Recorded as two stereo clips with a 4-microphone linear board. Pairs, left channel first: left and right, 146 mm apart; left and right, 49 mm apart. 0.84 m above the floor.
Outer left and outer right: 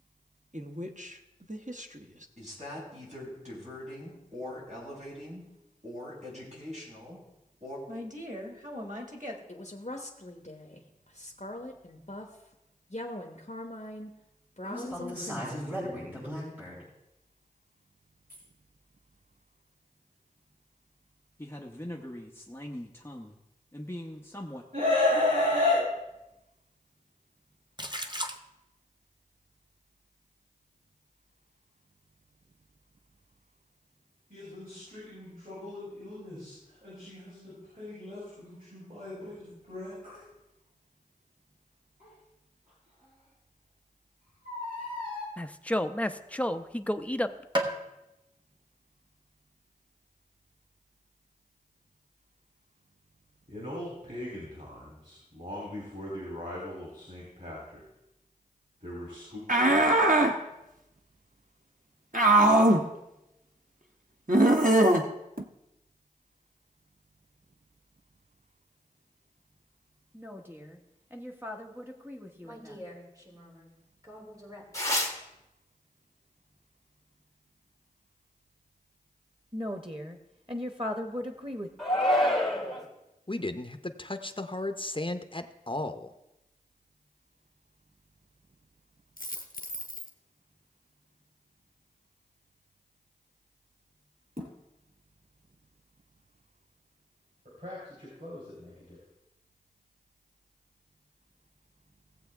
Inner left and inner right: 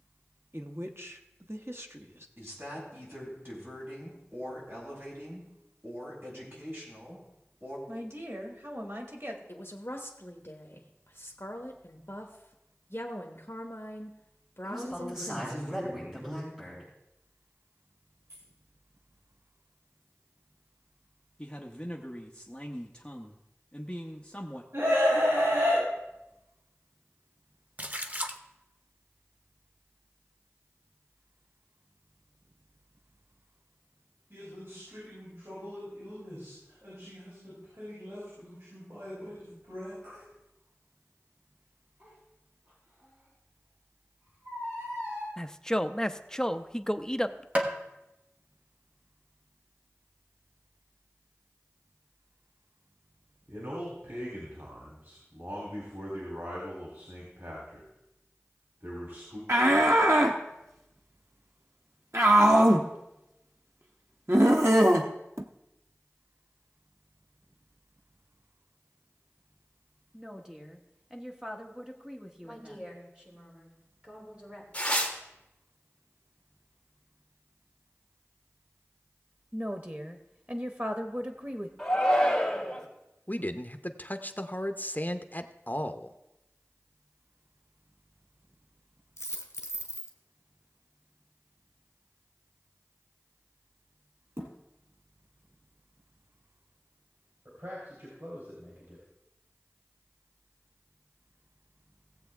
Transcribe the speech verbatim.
in which the history is. Is that either diverting or elevating or educational or... My dear, how am I to get... It was a rustly day. A scarlet and buff, yellow and carmine, brown... It was about the size of Redwing the blackbird. He had a vinegary, slangy tongue, and being somewhat... He has been stricken in trouble and illness, and she hasn't a penny left with which to buy a bit of bread. Master Joe, Master Joe, he go eat up... In old pagan times, long before the arrival of Saint Patrick, there were schools... Ah! Ow! No, dear, and your father would agree with you. My in dear, that. She murmured, God will direct. No, dear, and your father would agree with you. We didn't have to touch the hard sand at all. Or perhaps it's your clothes that make a difference.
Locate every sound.
0.5 s a woman speaking: 60° right (ahead or behind), 1.0 m
2.4 s a woman speaking: 55° right (ahead or behind), 5 m
7.9 s a woman speaking: 60° right (ahead or behind), 2 m
9.5 s a woman speaking: 50° left (ahead or behind), 1.1 m
14.6 s a man speaking: 10° right (ahead or behind), 6 m
18.3 s keys jangling: 75° right (ahead or behind), 3.5 m
21.4 s a man speaking: 15° left (ahead or behind), 0.9 m
24.7 s a scream: 65° right (ahead or behind), 6 m
27.8 s a splash: 30° right (ahead or behind), 0.7 m
34.3 s a man speaking: 80° right, 6 m
40.0 s a baby crying: 65° right (ahead or behind), 6.5 m
45.4 s a man speaking: 10° left (ahead or behind), 0.5 m
47.5 s tapping: 30° right (ahead or behind), 1.5 m
53.5 s a man speaking: 65° right (ahead or behind), 3 m
59.5 s a shout: 65° right (ahead or behind), 0.7 m
65.4 s a thud: 85° right, 0.6 m
70.1 s a woman speaking: 15° right (ahead or behind), 1.4 m
72.4 s a woman speaking: 25° right (ahead or behind), 3 m
74.7 s tearing paper: 20° left (ahead or behind), 1.7 m
79.5 s a woman speaking: 35° right (ahead or behind), 0.8 m
81.8 s a shout: centre (ahead or behind), 2.5 m
83.3 s a man speaking: 35° left (ahead or behind), 0.6 m
89.2 s a dropped coin: 75° left (ahead or behind), 2 m
94.4 s a thud: 60° right (ahead or behind), 2.5 m
97.5 s a man speaking: 75° right (ahead or behind), 3.5 m